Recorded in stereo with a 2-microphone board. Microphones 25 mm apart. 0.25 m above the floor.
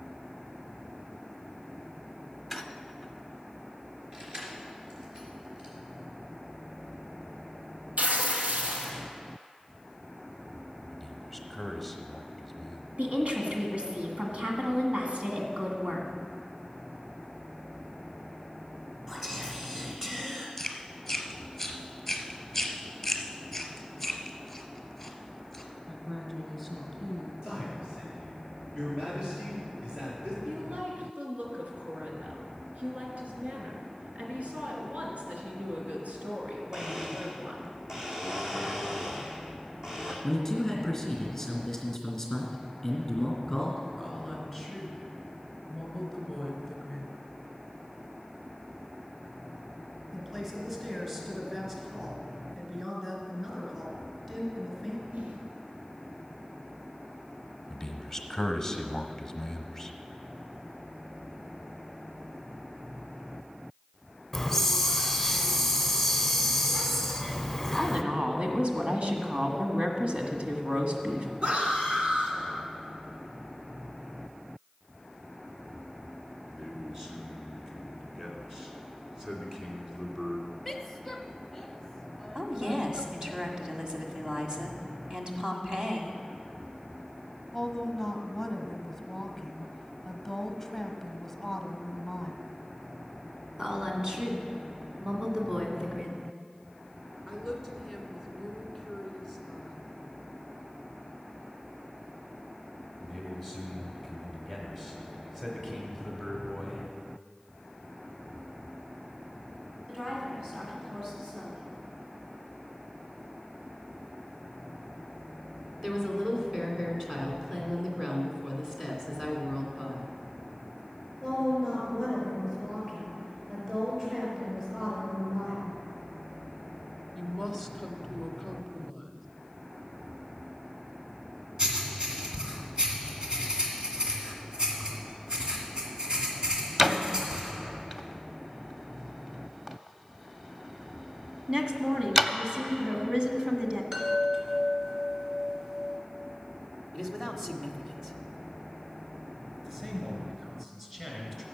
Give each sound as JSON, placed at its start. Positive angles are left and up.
{"t": 2.5, "sound": "a squeak", "side_deg": 0, "distance_m": 0.7}
{"t": 4.1, "sound": "keys jangling", "side_deg": -40, "distance_m": 3.5}
{"t": 8.0, "sound": "tearing paper", "side_deg": -85, "distance_m": 1.9}
{"t": 10.9, "sound": "a man speaking", "side_deg": 0, "distance_m": 1.0}
{"t": 13.0, "sound": "a woman speaking", "side_deg": -55, "distance_m": 2.0}
{"t": 19.1, "sound": "whispering", "side_deg": -20, "distance_m": 3.5}
{"t": 20.6, "sound": "chewing", "side_deg": 5, "distance_m": 1.5}
{"t": 25.9, "sound": "a woman speaking", "side_deg": -10, "distance_m": 3.5}
{"t": 27.4, "sound": "a man speaking", "side_deg": -35, "distance_m": 5.5}
{"t": 30.4, "sound": "a woman speaking", "side_deg": -65, "distance_m": 3.0}
{"t": 36.7, "sound": "a blender", "side_deg": -25, "distance_m": 3.0}
{"t": 40.2, "sound": "a man speaking", "side_deg": 10, "distance_m": 3.0}
{"t": 44.0, "sound": "a woman speaking", "side_deg": -5, "distance_m": 4.0}
{"t": 50.1, "sound": "a woman speaking", "side_deg": -15, "distance_m": 3.5}
{"t": 55.1, "sound": "a whoosh", "side_deg": -60, "distance_m": 1.9}
{"t": 57.7, "sound": "a man speaking", "side_deg": 15, "distance_m": 1.1}
{"t": 64.3, "sound": "a hiss", "side_deg": 0, "distance_m": 0.9}
{"t": 67.8, "sound": "a woman speaking", "side_deg": -55, "distance_m": 1.7}
{"t": 71.4, "sound": "a scream", "side_deg": -55, "distance_m": 3.0}
{"t": 76.5, "sound": "a man speaking", "side_deg": -20, "distance_m": 2.5}
{"t": 80.7, "sound": "a woman speaking", "side_deg": 5, "distance_m": 0.9}
{"t": 82.3, "sound": "a woman speaking", "side_deg": -35, "distance_m": 1.7}
{"t": 87.5, "sound": "a woman speaking", "side_deg": 10, "distance_m": 1.3}
{"t": 93.6, "sound": "a woman speaking", "side_deg": -30, "distance_m": 2.5}
{"t": 97.3, "sound": "a woman speaking", "side_deg": -10, "distance_m": 2.5}
{"t": 103.0, "sound": "a man speaking", "side_deg": -15, "distance_m": 1.7}
{"t": 109.9, "sound": "a woman speaking", "side_deg": -30, "distance_m": 2.0}
{"t": 115.8, "sound": "a woman speaking", "side_deg": -20, "distance_m": 3.0}
{"t": 121.2, "sound": "a woman speaking", "side_deg": -30, "distance_m": 5.5}
{"t": 127.2, "sound": "a woman speaking", "side_deg": -5, "distance_m": 1.0}
{"t": 131.6, "sound": "writing", "side_deg": -35, "distance_m": 2.5}
{"t": 136.8, "sound": "a door slam", "side_deg": -10, "distance_m": 0.8}
{"t": 141.5, "sound": "a woman speaking", "side_deg": -35, "distance_m": 1.6}
{"t": 143.9, "sound": "a chime", "side_deg": -30, "distance_m": 2.5}
{"t": 146.9, "sound": "a man speaking", "side_deg": -15, "distance_m": 1.4}
{"t": 149.6, "sound": "a man speaking", "side_deg": -20, "distance_m": 3.5}